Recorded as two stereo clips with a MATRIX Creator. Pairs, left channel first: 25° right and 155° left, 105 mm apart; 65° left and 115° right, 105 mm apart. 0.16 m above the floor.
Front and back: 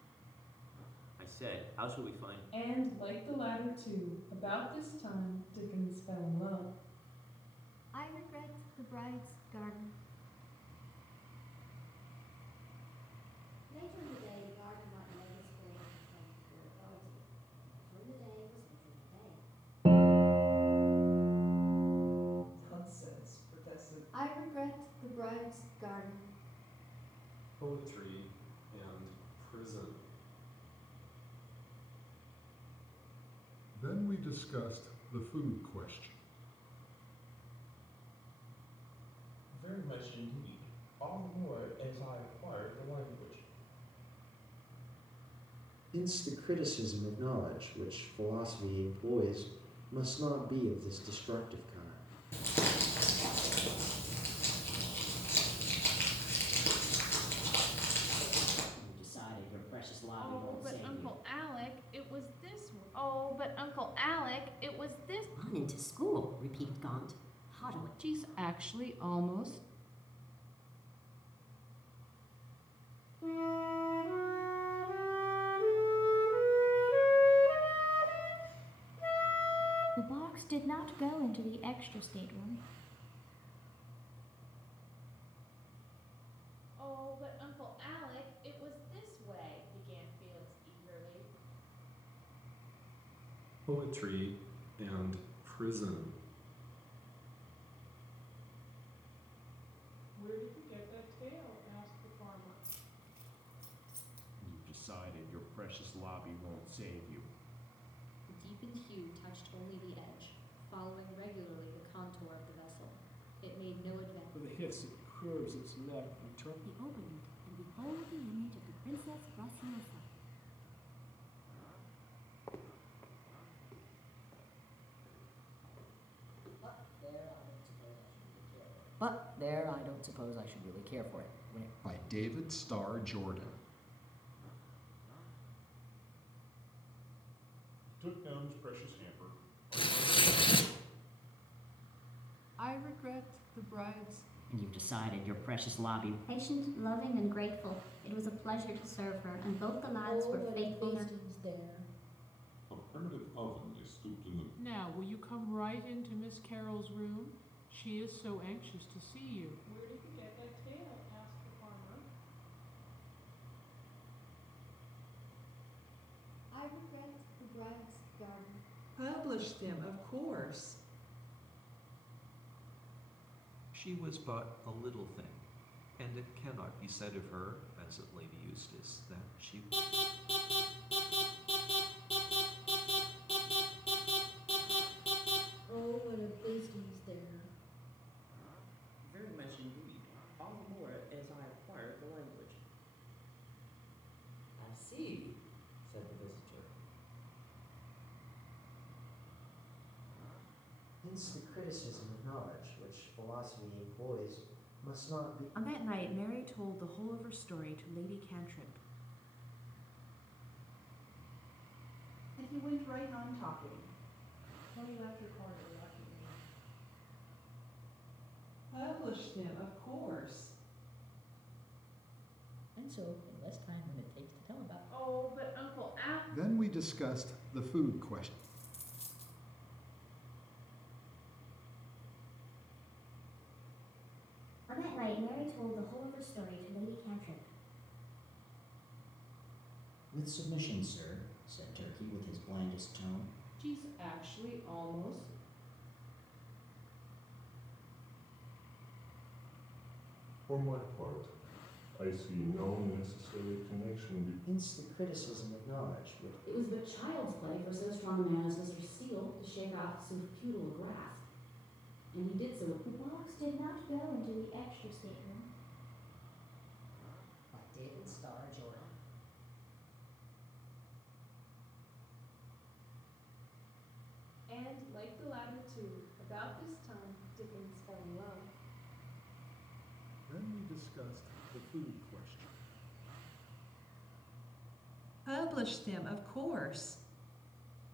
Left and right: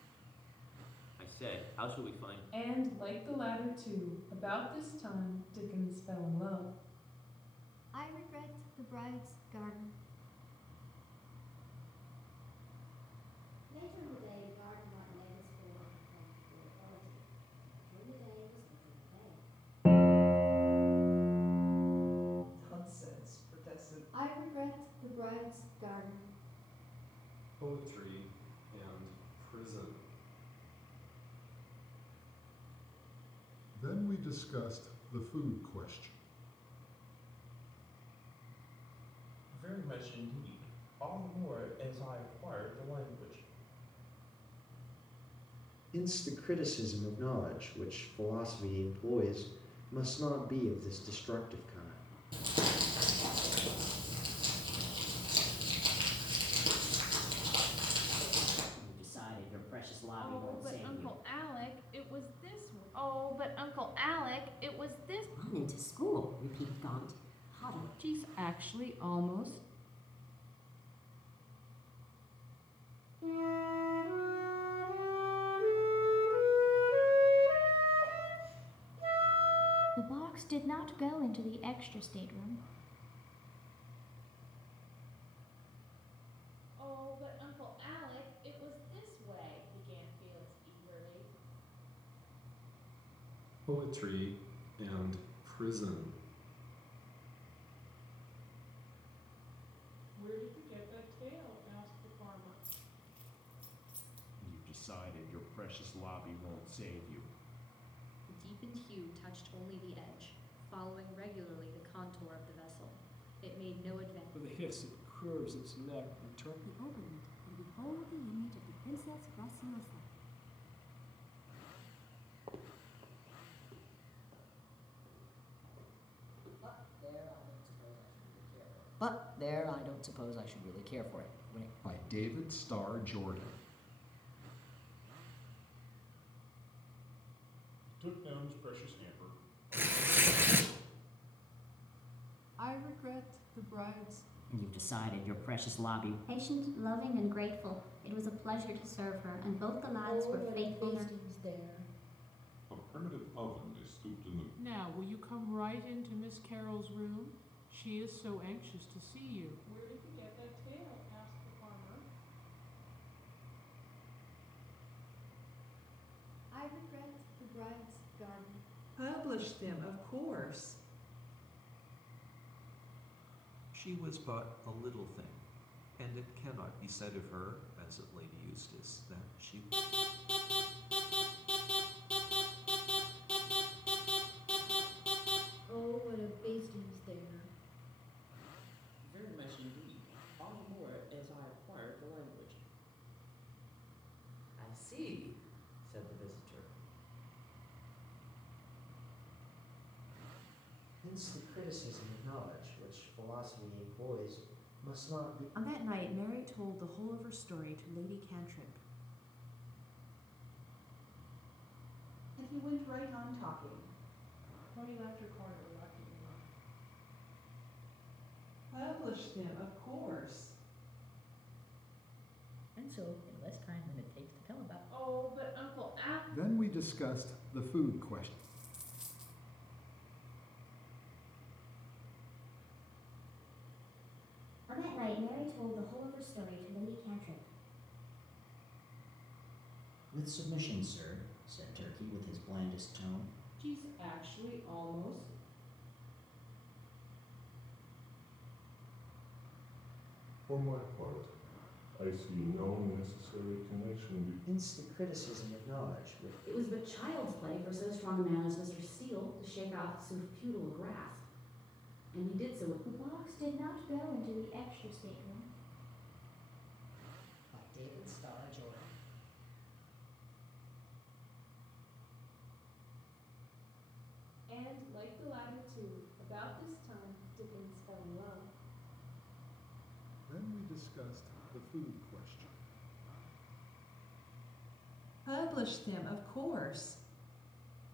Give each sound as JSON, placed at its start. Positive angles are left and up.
{"t": 1.2, "sound": "a man speaking", "azimuth_deg": 120, "distance_m": 1.5}
{"t": 2.5, "sound": "a woman speaking", "azimuth_deg": -20, "distance_m": 5.5}
{"t": 7.9, "sound": "a woman speaking", "azimuth_deg": -35, "distance_m": 1.3}
{"t": 13.7, "sound": "a woman speaking", "azimuth_deg": -100, "distance_m": 5.0}
{"t": 19.9, "sound": "a piano", "azimuth_deg": 175, "distance_m": 1.1}
{"t": 22.5, "sound": "a woman speaking", "azimuth_deg": -25, "distance_m": 5.0}
{"t": 24.1, "sound": "a woman speaking", "azimuth_deg": -105, "distance_m": 6.5}
{"t": 27.6, "sound": "a man speaking", "azimuth_deg": -70, "distance_m": 7.0}
{"t": 33.8, "sound": "a man speaking", "azimuth_deg": 35, "distance_m": 1.7}
{"t": 39.5, "sound": "a woman speaking", "azimuth_deg": -30, "distance_m": 6.5}
{"t": 45.9, "sound": "a man speaking", "azimuth_deg": 140, "distance_m": 1.9}
{"t": 52.3, "sound": "crumpling", "azimuth_deg": -85, "distance_m": 3.5}
{"t": 58.7, "sound": "a man speaking", "azimuth_deg": -45, "distance_m": 6.5}
{"t": 60.2, "sound": "a woman speaking", "azimuth_deg": 80, "distance_m": 1.1}
{"t": 62.9, "sound": "a woman speaking", "azimuth_deg": -70, "distance_m": 1.1}
{"t": 65.4, "sound": "a woman speaking", "azimuth_deg": 60, "distance_m": 1.3}
{"t": 68.0, "sound": "a woman speaking", "azimuth_deg": -145, "distance_m": 1.0}
{"t": 73.2, "sound": "a flute", "azimuth_deg": -95, "distance_m": 2.5}
{"t": 80.0, "sound": "a woman speaking", "azimuth_deg": 15, "distance_m": 1.1}
{"t": 86.8, "sound": "a woman speaking", "azimuth_deg": -115, "distance_m": 5.0}
{"t": 93.7, "sound": "a man speaking", "azimuth_deg": -145, "distance_m": 2.0}
{"t": 100.2, "sound": "a woman speaking", "azimuth_deg": -75, "distance_m": 6.0}
{"t": 102.6, "sound": "keys jangling", "azimuth_deg": -140, "distance_m": 2.5}
{"t": 104.4, "sound": "a man speaking", "azimuth_deg": 120, "distance_m": 1.4}
{"t": 108.3, "sound": "a woman speaking", "azimuth_deg": -15, "distance_m": 2.0}
{"t": 114.3, "sound": "a man speaking", "azimuth_deg": -20, "distance_m": 1.5}
{"t": 116.7, "sound": "a woman speaking", "azimuth_deg": 95, "distance_m": 1.1}
{"t": 122.5, "sound": "footsteps", "azimuth_deg": -85, "distance_m": 1.2}
{"t": 126.6, "sound": "a man speaking", "azimuth_deg": -65, "distance_m": 4.5}
{"t": 129.0, "sound": "a man speaking", "azimuth_deg": 140, "distance_m": 1.0}
{"t": 131.8, "sound": "a man speaking", "azimuth_deg": 55, "distance_m": 1.0}
{"t": 137.9, "sound": "a man speaking", "azimuth_deg": -135, "distance_m": 4.0}
{"t": 139.7, "sound": "tearing paper", "azimuth_deg": -45, "distance_m": 0.9}
{"t": 142.6, "sound": "a woman speaking", "azimuth_deg": -135, "distance_m": 1.3}
{"t": 144.5, "sound": "a man speaking", "azimuth_deg": 95, "distance_m": 1.2}
{"t": 146.3, "sound": "a woman speaking", "azimuth_deg": -65, "distance_m": 1.8}
{"t": 150.1, "sound": "a woman speaking", "azimuth_deg": -160, "distance_m": 2.5}
{"t": 152.7, "sound": "a man speaking", "azimuth_deg": -30, "distance_m": 4.0}
{"t": 154.6, "sound": "a woman speaking", "azimuth_deg": -75, "distance_m": 1.1}
{"t": 159.7, "sound": "a woman speaking", "azimuth_deg": -65, "distance_m": 4.5}
{"t": 166.5, "sound": "a woman speaking", "azimuth_deg": -50, "distance_m": 3.0}
{"t": 169.0, "sound": "a woman speaking", "azimuth_deg": -160, "distance_m": 2.5}
{"t": 173.7, "sound": "a man speaking", "azimuth_deg": -145, "distance_m": 1.4}
{"t": 179.7, "sound": "an alarm", "azimuth_deg": -15, "distance_m": 6.0}
{"t": 185.7, "sound": "a woman speaking", "azimuth_deg": -5, "distance_m": 2.5}
{"t": 189.0, "sound": "a woman speaking", "azimuth_deg": -140, "distance_m": 2.5}
{"t": 194.6, "sound": "a woman speaking", "azimuth_deg": -20, "distance_m": 3.5}
{"t": 201.0, "sound": "a man speaking", "azimuth_deg": -85, "distance_m": 6.5}
{"t": 205.6, "sound": "a woman speaking", "azimuth_deg": -80, "distance_m": 1.6}
{"t": 212.4, "sound": "a woman speaking", "azimuth_deg": -95, "distance_m": 6.5}
{"t": 214.8, "sound": "a woman speaking", "azimuth_deg": -50, "distance_m": 6.0}
{"t": 218.7, "sound": "a woman speaking", "azimuth_deg": -60, "distance_m": 5.0}
{"t": 222.8, "sound": "a man speaking", "azimuth_deg": 180, "distance_m": 2.0}
{"t": 224.9, "sound": "a woman speaking", "azimuth_deg": -85, "distance_m": 2.5}
{"t": 226.3, "sound": "a man speaking", "azimuth_deg": 85, "distance_m": 1.1}
{"t": 228.4, "sound": "a dropped coin", "azimuth_deg": -30, "distance_m": 1.6}
{"t": 234.7, "sound": "a woman speaking", "azimuth_deg": -75, "distance_m": 7.5}
{"t": 240.1, "sound": "a man speaking", "azimuth_deg": -65, "distance_m": 3.5}
{"t": 243.6, "sound": "a woman speaking", "azimuth_deg": -120, "distance_m": 4.5}
{"t": 250.5, "sound": "a man speaking", "azimuth_deg": -110, "distance_m": 5.5}
{"t": 254.5, "sound": "a man speaking", "azimuth_deg": -55, "distance_m": 3.5}
{"t": 256.5, "sound": "a woman speaking", "azimuth_deg": -15, "distance_m": 3.0}
{"t": 262.9, "sound": "a woman speaking", "azimuth_deg": -50, "distance_m": 3.5}
{"t": 267.5, "sound": "a man speaking", "azimuth_deg": -85, "distance_m": 5.5}
{"t": 274.5, "sound": "a woman speaking", "azimuth_deg": -105, "distance_m": 6.5}
{"t": 280.2, "sound": "a man speaking", "azimuth_deg": -150, "distance_m": 1.9}
{"t": 285.3, "sound": "a woman speaking", "azimuth_deg": 60, "distance_m": 1.4}